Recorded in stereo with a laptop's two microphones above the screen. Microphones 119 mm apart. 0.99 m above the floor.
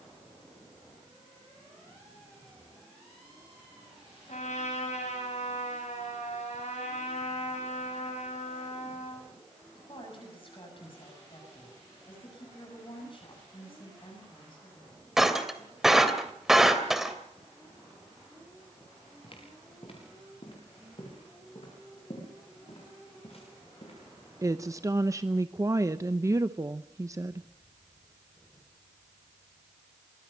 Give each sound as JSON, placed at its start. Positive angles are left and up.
{"t": 4.3, "sound": "a trumpet", "side_deg": 80, "distance_m": 8.0}
{"t": 9.8, "sound": "a woman speaking", "side_deg": 45, "distance_m": 7.5}
{"t": 15.2, "sound": "breaking glass", "side_deg": 0, "distance_m": 2.5}
{"t": 19.2, "sound": "footsteps", "side_deg": 50, "distance_m": 7.0}
{"t": 24.4, "sound": "a woman speaking", "side_deg": -25, "distance_m": 0.8}